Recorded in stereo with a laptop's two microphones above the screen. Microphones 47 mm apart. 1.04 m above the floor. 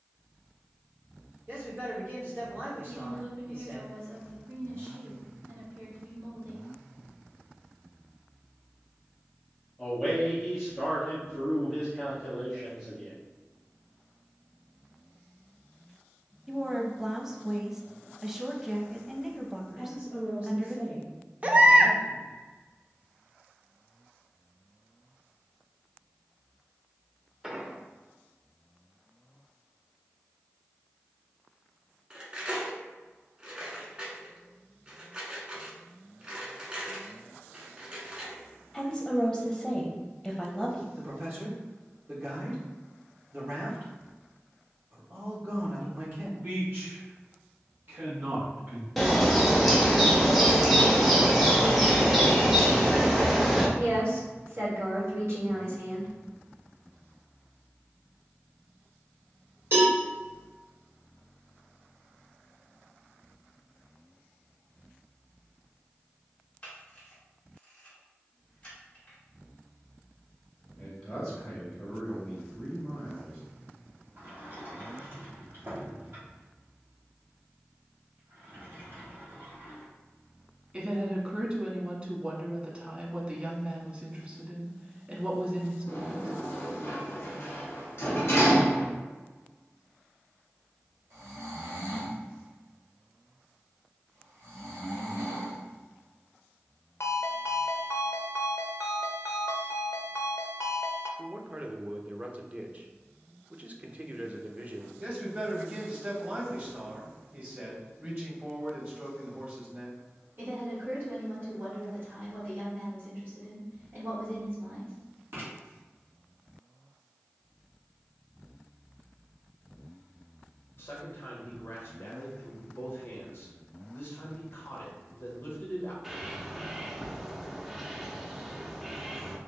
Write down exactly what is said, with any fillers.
Guess we better begin to step lively, Star, The he computer said. was of a greenish hue, and appeared to be molding. Away he started through his calculations again. He wore a bloused waist, a short jacket, and knickerbockers. As arose Under the say, Marietta. Hence arose the saying, if I love you. The professor, the guide, the raft are all gone out of my ken. Speech cannot continue. Yes, said Garth, reaching out his hand. At dusk I had covered only three miles. If it had occurred to anyone to wonder at the time what the young man was interested in, and what was in his mind. In one part of the wood there runs a ditch, which is continued as a division. Guess we'd better begin to step lively, Star, he said, reaching forward and stroking the horse's neck. If it had occurred to anyone to wonder at the time what the young man was interested in, and what was in his mind. A second time he grasped Natalie with both hands. This time he caught it, then lifted it out.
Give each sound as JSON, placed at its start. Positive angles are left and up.
{"t": 1.5, "sound": "a man speaking", "side_deg": -50, "distance_m": 1.5}
{"t": 2.9, "sound": "a woman speaking", "side_deg": -70, "distance_m": 1.5}
{"t": 9.8, "sound": "a man speaking", "side_deg": -10, "distance_m": 1.0}
{"t": 16.5, "sound": "a woman speaking", "side_deg": -10, "distance_m": 0.8}
{"t": 19.8, "sound": "a woman speaking", "side_deg": -30, "distance_m": 1.1}
{"t": 21.4, "sound": "a baby crying", "side_deg": -25, "distance_m": 0.5}
{"t": 27.4, "sound": "an explosion", "side_deg": -15, "distance_m": 0.6}
{"t": 32.1, "sound": "cutlery clinking", "side_deg": -25, "distance_m": 1.3}
{"t": 38.7, "sound": "a woman speaking", "side_deg": -5, "distance_m": 0.7}
{"t": 41.0, "sound": "a man speaking", "side_deg": -55, "distance_m": 1.5}
{"t": 46.4, "sound": "a man speaking", "side_deg": -55, "distance_m": 1.3}
{"t": 49.0, "sound": "a bird", "side_deg": 0, "distance_m": 0.6}
{"t": 53.8, "sound": "a woman speaking", "side_deg": -75, "distance_m": 1.8}
{"t": 59.7, "sound": "a cowbell", "side_deg": -55, "distance_m": 1.7}
{"t": 66.6, "sound": "a camera shutter", "side_deg": 20, "distance_m": 1.2}
{"t": 70.8, "sound": "a man speaking", "side_deg": 10, "distance_m": 1.8}
{"t": 74.2, "sound": "a sliding door", "side_deg": -50, "distance_m": 1.3}
{"t": 80.7, "sound": "a woman speaking", "side_deg": -25, "distance_m": 1.3}
{"t": 85.9, "sound": "a sliding door", "side_deg": 55, "distance_m": 1.4}
{"t": 91.1, "sound": "snoring", "side_deg": -70, "distance_m": 1.8}
{"t": 97.0, "sound": "a ringtone", "side_deg": 85, "distance_m": 0.5}
{"t": 101.2, "sound": "a man speaking", "side_deg": -30, "distance_m": 0.6}
{"t": 105.0, "sound": "a man speaking", "side_deg": -40, "distance_m": 1.6}
{"t": 110.4, "sound": "a woman speaking", "side_deg": -60, "distance_m": 1.7}
{"t": 115.3, "sound": "writing", "side_deg": -55, "distance_m": 1.4}
{"t": 120.8, "sound": "a man speaking", "side_deg": 45, "distance_m": 1.0}
{"t": 126.0, "sound": "a bird", "side_deg": -5, "distance_m": 0.5}